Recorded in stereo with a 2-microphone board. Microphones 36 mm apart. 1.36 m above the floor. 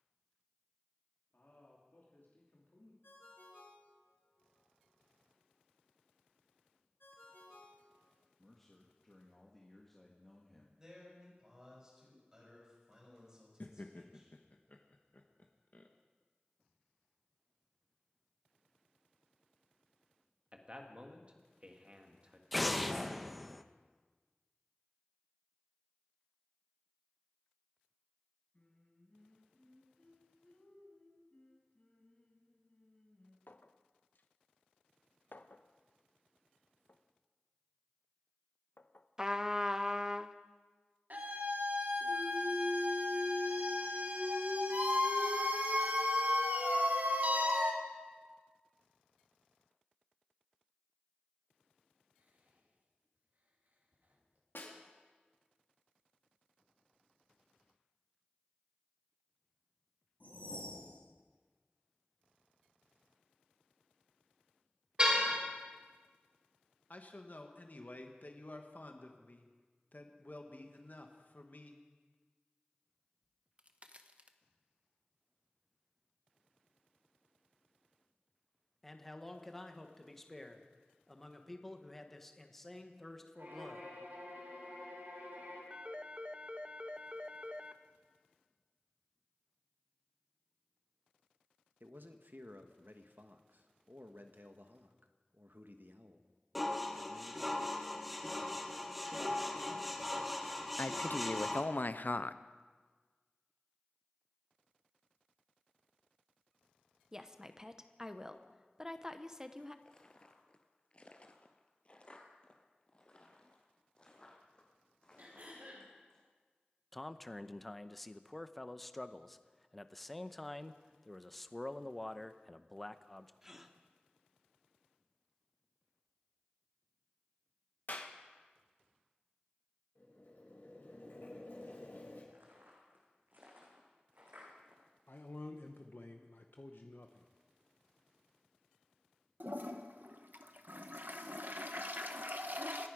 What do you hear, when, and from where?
1.3 s a man speaking: 75° left (ahead or behind), 3 m
3.0 s a ringtone: 85° left, 9.5 m
8.4 s a man speaking: 10° left (ahead or behind), 1.6 m
10.8 s a man speaking: 20° right (ahead or behind), 6.5 m
13.6 s laughter: 50° left (ahead or behind), 1.0 m
20.5 s a man speaking: 30° right (ahead or behind), 1.7 m
22.5 s an explosion: centre (ahead or behind), 0.7 m
28.5 s singing: 35° left (ahead or behind), 5.5 m
33.5 s a clink: 65° left (ahead or behind), 0.8 m
39.2 s a trumpet: 15° right (ahead or behind), 0.5 m
41.1 s a scream: 55° right (ahead or behind), 2.5 m
52.2 s whispering: 55° right (ahead or behind), 3 m
54.5 s a snare drum: 85° left, 2.5 m
60.2 s a whoosh: 60° left (ahead or behind), 6.5 m
65.0 s a car horn: 30° right (ahead or behind), 3.5 m
66.9 s a man speaking: 55° left (ahead or behind), 1.6 m
73.2 s a crack: 35° right (ahead or behind), 0.9 m
78.8 s a man speaking: 10° left (ahead or behind), 1.3 m
83.4 s a violin: 90° right, 7.5 m
85.7 s a phone ringing: 30° right (ahead or behind), 0.7 m
91.8 s a man speaking: 65° right (ahead or behind), 1.2 m
96.5 s dishes clattering: centre (ahead or behind), 1.4 m
100.8 s a man speaking: 55° left (ahead or behind), 0.6 m
107.1 s a woman speaking: 15° right (ahead or behind), 0.9 m
109.8 s footsteps: 20° left (ahead or behind), 1.7 m; by 116.2 s 25° left (ahead or behind), 5.5 m
115.2 s throat clearing: 55° right (ahead or behind), 5.5 m
116.9 s a man speaking: 5° left (ahead or behind), 0.7 m
123.4 s a gasp: 10° right (ahead or behind), 1.0 m
127.9 s a clap: 50° left (ahead or behind), 1.2 m
129.9 s boiling: 75° left (ahead or behind), 7 m
132.3 s footsteps: 70° right (ahead or behind), 4 m; by 134.8 s 55° right (ahead or behind), 6 m
135.1 s a man speaking: 75° left (ahead or behind), 0.8 m
139.4 s a toilet flushing: 60° right (ahead or behind), 0.9 m